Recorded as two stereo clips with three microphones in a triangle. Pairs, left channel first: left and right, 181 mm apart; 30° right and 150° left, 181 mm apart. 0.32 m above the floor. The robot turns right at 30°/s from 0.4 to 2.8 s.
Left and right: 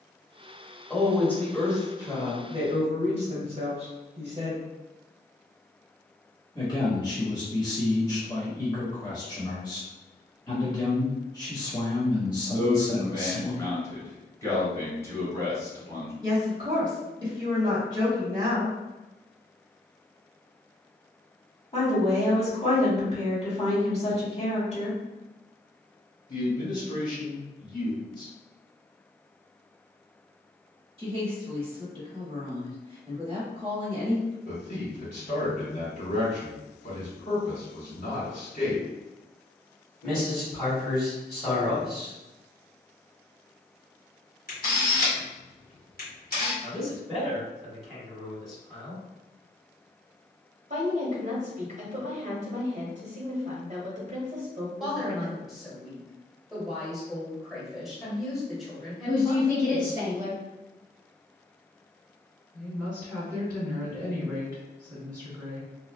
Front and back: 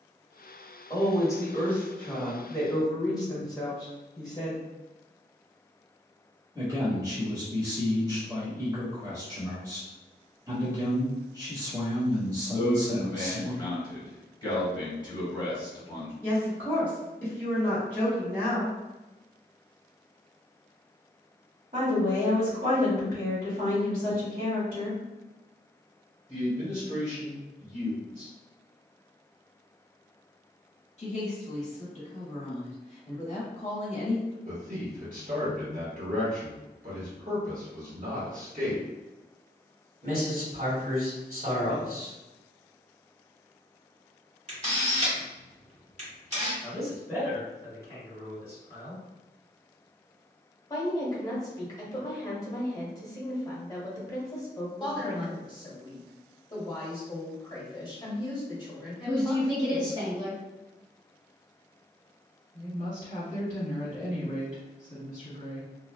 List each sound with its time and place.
0.9 s a woman speaking: 10° left, 1.0 m; by 2.4 s 55° left, 1.0 m
2.5 s a woman speaking: 90° right, 1.3 m; by 4.6 s 80° right, 1.3 m
6.5 s a man speaking: 110° left, 0.9 m
12.5 s a man speaking: 25° left, 1.3 m
16.2 s a woman speaking: 95° right, 0.9 m
21.7 s a woman speaking: 135° left, 1.9 m
26.3 s a man speaking: 140° left, 1.6 m
31.0 s a woman speaking: 50° right, 1.1 m
34.5 s a man speaking: 125° left, 1.8 m
40.0 s a man speaking: 145° left, 1.9 m
44.5 s a camera shutter: 110° left, 1.8 m
46.6 s a man speaking: straight ahead, 1.2 m
50.7 s a woman speaking: 90° right, 1.1 m
54.8 s a woman speaking: straight ahead, 1.3 m
59.1 s a woman speaking: 95° left, 1.7 m
62.5 s a woman speaking: 20° right, 1.3 m